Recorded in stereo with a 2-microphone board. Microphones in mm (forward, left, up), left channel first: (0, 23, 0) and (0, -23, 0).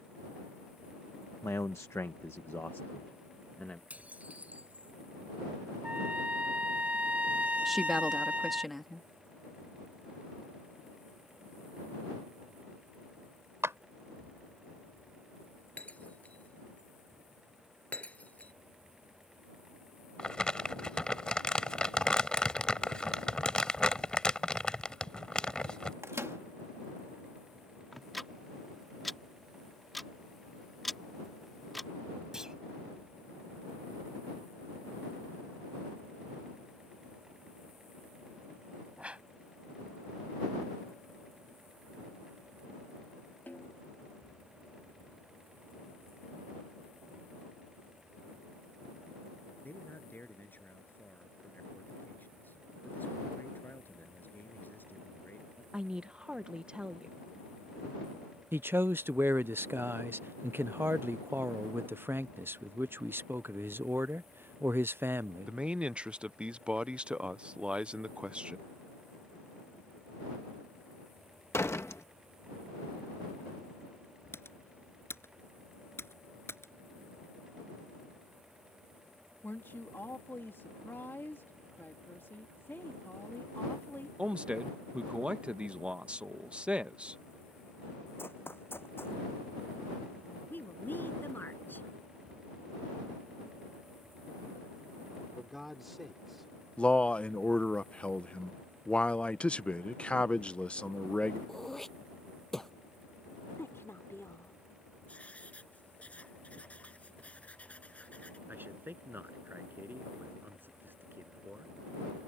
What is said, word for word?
My own strength is exhausted, and I'm... She babbled out a question at him. They would not dare to venture out far from their fortifications. This was a great trial to them as game existed in the great... I need hardly tell you. He chose to wear a disguise and can hardly quarrel with the frankness with which we spoke of his order or his family. The main interest of these bodies to us lies in the question. Weren't you awfully surprised? Cried Percy. Say, Polly, awfully. Olmsted, who collected these lost souls, says, we will lead the march. For God's sakes. Law and order upheld him, while I anticipated cabbageless on the reg... That cannot be all. I should think not, cried Katie, with unsophisticated horror.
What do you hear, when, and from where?
1.4 s a man speaking: 85° left; by 3.8 s 30° left (ahead or behind)
3.9 s dishes clattering: 35° right (ahead or behind)
5.8 s a trumpet: 30° right (ahead or behind)
7.7 s a woman speaking: centre (ahead or behind)
13.6 s a clap: 75° right (ahead or behind)
15.8 s breaking glass: 30° left (ahead or behind)
20.2 s crumpling: 20° left (ahead or behind)
26.0 s a microwave: 85° right
27.9 s ticking: 5° left (ahead or behind)
32.3 s a clunk: 10° right (ahead or behind)
39.0 s a whoosh: 25° right (ahead or behind)
43.5 s a snare drum: 40° left (ahead or behind)
49.6 s a man speaking: 45° left (ahead or behind)
55.7 s a woman speaking: 20° right (ahead or behind)
58.5 s a man speaking: 55° right (ahead or behind)
65.4 s a man speaking: 25° right (ahead or behind)
71.5 s a door slam: 80° left
74.3 s typing on a keyboard: 60° left (ahead or behind)
79.4 s a woman speaking: 55° left (ahead or behind)
84.2 s a man speaking: 25° right (ahead or behind)
88.2 s running footsteps: 55° left (ahead or behind)
90.5 s a woman speaking: 45° left (ahead or behind)
95.3 s a man speaking: 5° right (ahead or behind)
96.8 s a man speaking: 25° left (ahead or behind)
101.5 s throat clearing: 10° left (ahead or behind)
103.6 s a woman speaking: 75° left (ahead or behind)
105.1 s writing: 30° left (ahead or behind)
108.5 s a man speaking: 50° right (ahead or behind)